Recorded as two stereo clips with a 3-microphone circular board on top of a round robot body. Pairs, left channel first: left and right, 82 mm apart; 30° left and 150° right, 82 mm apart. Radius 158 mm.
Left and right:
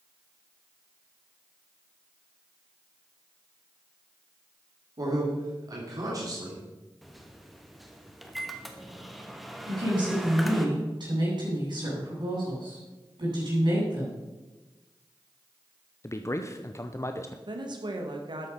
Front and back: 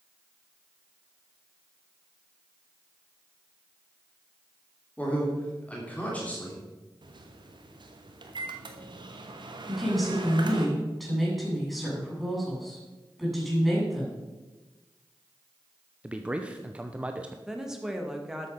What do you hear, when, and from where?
5.0 s a man speaking: 45° right, 3 m
7.0 s a microwave: straight behind, 1.4 m
9.7 s a woman speaking: 60° right, 8 m
16.0 s a man speaking: 135° left, 0.9 m
17.5 s a woman speaking: 65° right, 2 m